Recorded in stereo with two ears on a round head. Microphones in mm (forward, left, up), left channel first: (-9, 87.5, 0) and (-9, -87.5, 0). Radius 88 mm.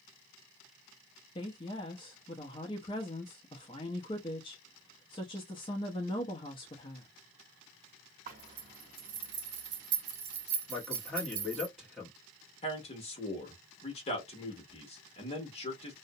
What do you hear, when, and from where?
1.4 s a woman speaking: 25° left (ahead or behind), 0.6 m
8.3 s a zipper: 45° right (ahead or behind), 0.6 m
10.7 s a man speaking: centre (ahead or behind), 1.2 m
12.6 s a man speaking: 30° left (ahead or behind), 0.9 m